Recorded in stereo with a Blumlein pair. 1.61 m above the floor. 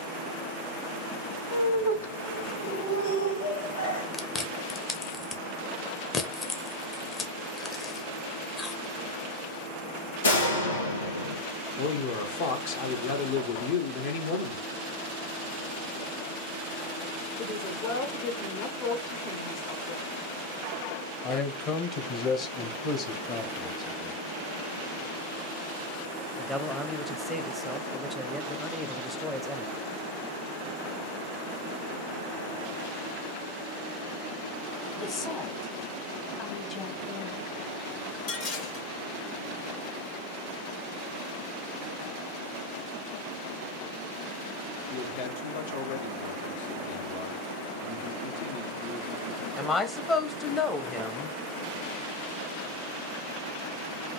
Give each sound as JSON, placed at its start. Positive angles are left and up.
{"t": 1.5, "sound": "laughter", "azimuth_deg": 65, "distance_m": 1.8}
{"t": 4.1, "sound": "chewing", "azimuth_deg": 20, "distance_m": 1.0}
{"t": 10.2, "sound": "a door slam", "azimuth_deg": 70, "distance_m": 1.7}
{"t": 11.8, "sound": "a man speaking", "azimuth_deg": 50, "distance_m": 1.5}
{"t": 17.4, "sound": "a woman speaking", "azimuth_deg": 40, "distance_m": 1.4}
{"t": 21.2, "sound": "a man speaking", "azimuth_deg": 35, "distance_m": 1.5}
{"t": 26.4, "sound": "a man speaking", "azimuth_deg": 0, "distance_m": 0.8}
{"t": 35.0, "sound": "a woman speaking", "azimuth_deg": 30, "distance_m": 1.6}
{"t": 38.3, "sound": "dishes clattering", "azimuth_deg": 45, "distance_m": 1.9}
{"t": 44.9, "sound": "a man speaking", "azimuth_deg": 50, "distance_m": 1.1}
{"t": 49.6, "sound": "a woman speaking", "azimuth_deg": 15, "distance_m": 1.1}